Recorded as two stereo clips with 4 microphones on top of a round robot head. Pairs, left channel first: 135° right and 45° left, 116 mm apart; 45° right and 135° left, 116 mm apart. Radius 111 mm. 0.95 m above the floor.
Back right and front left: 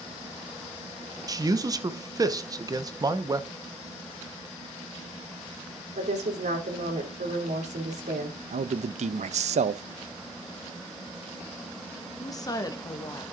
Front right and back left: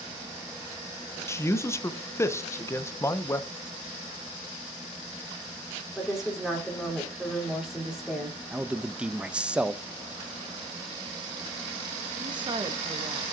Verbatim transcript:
She uses her fists against my weapon. But this was not the moment for remorse and despair. I will do the deed myself. Be silent for a while.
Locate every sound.
1.3 s a man speaking: 10° left, 1.1 m
6.0 s a woman speaking: 50° left, 3.5 m
8.5 s a man speaking: 55° left, 0.6 m
12.2 s a woman speaking: 175° left, 1.5 m